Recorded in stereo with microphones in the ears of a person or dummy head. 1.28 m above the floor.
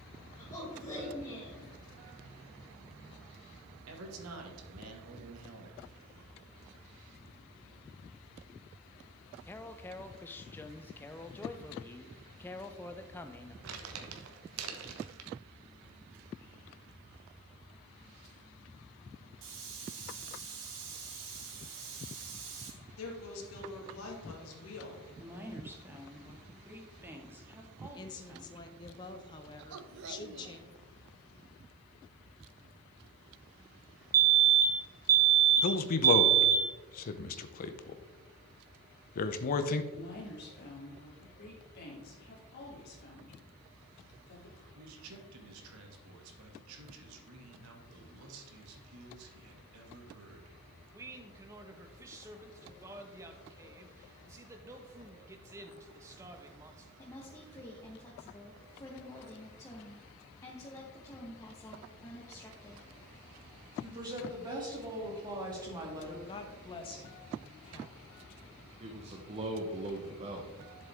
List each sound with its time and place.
0.4 s a woman speaking: 20° left (ahead or behind), 5 m
3.9 s a man speaking: 85° right, 1.9 m
9.5 s a man speaking: 10° left (ahead or behind), 0.6 m
13.6 s crumpling: 85° right, 1.2 m
19.4 s a hiss: 75° right (ahead or behind), 3 m
23.0 s a woman speaking: 80° left, 2.5 m
25.2 s a woman speaking: 10° right (ahead or behind), 1.1 m
27.9 s a woman speaking: 25° left (ahead or behind), 0.7 m
29.6 s a woman speaking: 80° right, 1.0 m
34.1 s a fire alarm: 15° right (ahead or behind), 0.9 m
35.6 s a man speaking: 50° left (ahead or behind), 0.7 m
39.9 s a woman speaking: 55° left (ahead or behind), 2.5 m
44.8 s a man speaking: 80° right, 1.9 m
50.9 s a man speaking: 15° right (ahead or behind), 1.1 m
57.0 s a woman speaking: 20° left (ahead or behind), 1.2 m
63.8 s a woman speaking: 20° right (ahead or behind), 2.5 m
66.3 s a woman speaking: 30° left (ahead or behind), 1.2 m
68.8 s a man speaking: 35° right (ahead or behind), 1.0 m